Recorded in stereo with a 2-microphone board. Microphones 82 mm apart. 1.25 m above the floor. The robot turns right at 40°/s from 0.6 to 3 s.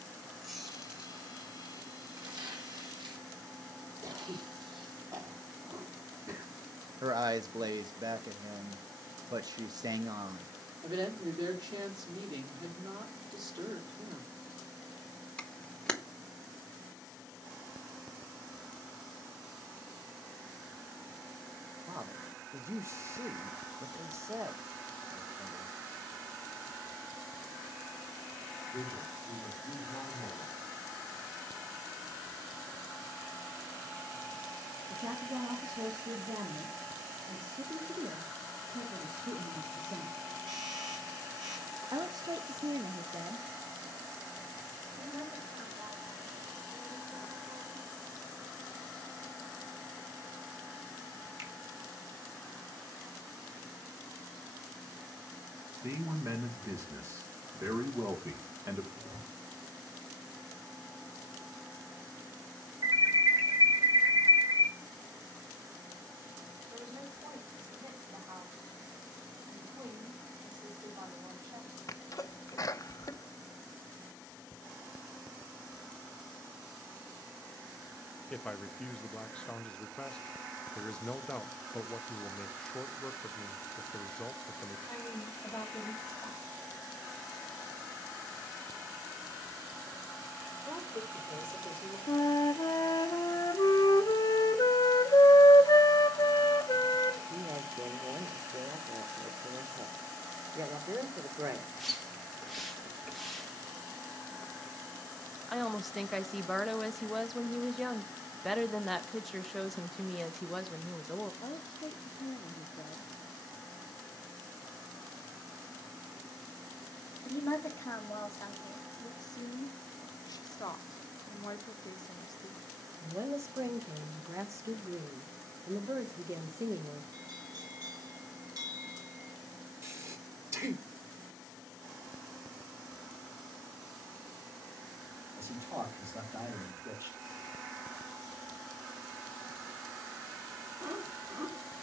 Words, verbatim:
Her eyes blazed back at him, but she sang on. Evidently their chance meeting had not disturbed him. Father, did you see what they said? Richard, we must leave now home. The chapter got off his horse to examine it, and slipping to the earth, carefully scrutinized the scent. I went straight to Smyrna, he said. Nothing comes out of it. They were men of business, very wealthy, and of There was no point to submit to the house, and the Queen insisted my lord shut it. If I refuse the black scoundrel's request, there is no doubt but what he will make short work of me, with the result that the... I mean, about the weak spot. Draw quick to Paris if there's no... He has been one of Gail's answers in a hurry. Yet while feeling for the break... I almost think I see Bardo as he was when he was young. Better than that picture shows him to me as he was when he was old. I went straight to Smyrna, he said. But he mustn't come whilst I'm here. But soon she stopped and wiped her face on her sleeve. And when the spring came, the grass stood green, and the birds began singing of... As he talked, his left eyelid twitched.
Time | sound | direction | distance
0.4 | a squeak | centre (ahead or behind) | 1.3 m
2.2 | tearing paper | 120° right | 1.2 m
4.0 | throat clearing | 40° right (ahead or behind) | 1.1 m
7.0 | a man speaking | 60° right (ahead or behind) | 0.6 m
10.8 | a woman speaking | 70° right (ahead or behind) | 2 m
15.4 | a camera shutter | 15° left (ahead or behind) | 0.8 m
21.9 | a man speaking | 35° right (ahead or behind) | 0.8 m
28.7 | a man speaking | 25° left (ahead or behind) | 4 m
34.9 | a woman speaking | 70° right (ahead or behind) | 1.6 m
40.5 | a doorbell | 75° right (ahead or behind) | 4.5 m
41.9 | a woman speaking | 60° right (ahead or behind) | 0.5 m
44.9 | a woman speaking | 60° right (ahead or behind) | 3.5 m
51.4 | a finger snap | 55° right (ahead or behind) | 1.7 m
55.8 | a man speaking | 45° right (ahead or behind) | 1.5 m
58.9 | a zipper | 50° right (ahead or behind) | 5.5 m
62.8 | an alarm | 85° right | 2.5 m
66.7 | a woman speaking | 80° right | 6 m
71.9 | a sneeze | 45° left (ahead or behind) | 0.7 m
78.3 | a man speaking | 10° left (ahead or behind) | 0.6 m
84.9 | a woman speaking | 10° left (ahead or behind) | 2.5 m
90.7 | a woman speaking | 30° right (ahead or behind) | 3 m
92.1 | a flute | 60° left (ahead or behind) | 0.6 m
97.3 | a man speaking | 40° right (ahead or behind) | 1.0 m
101.8 | a splash | centre (ahead or behind) | 1.1 m
105.5 | a woman speaking | centre (ahead or behind) | 0.8 m
111.4 | a woman speaking | 65° left (ahead or behind) | 0.6 m
117.2 | a woman speaking | 35° left (ahead or behind) | 1.6 m
119.2 | a woman speaking | 60° left (ahead or behind) | 0.7 m
123.0 | a woman speaking | 40° right (ahead or behind) | 1.1 m
127.1 | a bell | 60° right (ahead or behind) | 3 m
129.8 | breathing | 35° right (ahead or behind) | 0.9 m
135.4 | a man speaking | 35° right (ahead or behind) | 3 m
140.8 | laughter | 50° right (ahead or behind) | 3 m